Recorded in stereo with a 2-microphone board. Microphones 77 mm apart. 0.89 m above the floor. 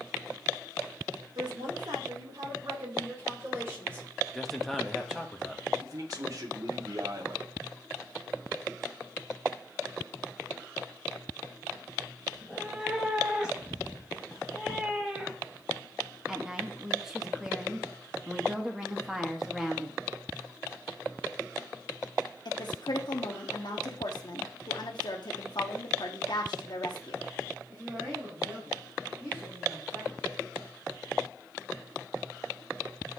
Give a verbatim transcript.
There's one factor you haven't reckoned in your calculations. Just in time to have chocolate up. He thinks we should leave the island. At night, we choose a clearing, and we build a ring of fires around it. At this critical moment, a mounted horseman, who unobserved had been following the party, dashed to their rescue. If you are able to build it, you should be effective.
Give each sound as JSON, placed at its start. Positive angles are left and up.
{"t": 1.4, "sound": "a woman speaking", "side_deg": -70, "distance_m": 3.0}
{"t": 4.3, "sound": "a man speaking", "side_deg": 5, "distance_m": 1.2}
{"t": 5.8, "sound": "a man speaking", "side_deg": -45, "distance_m": 2.0}
{"t": 12.3, "sound": "a cat meowing", "side_deg": -10, "distance_m": 1.3}
{"t": 16.3, "sound": "a woman speaking", "side_deg": -10, "distance_m": 1.4}
{"t": 22.4, "sound": "a woman speaking", "side_deg": 70, "distance_m": 1.3}
{"t": 27.7, "sound": "a woman speaking", "side_deg": -20, "distance_m": 5.0}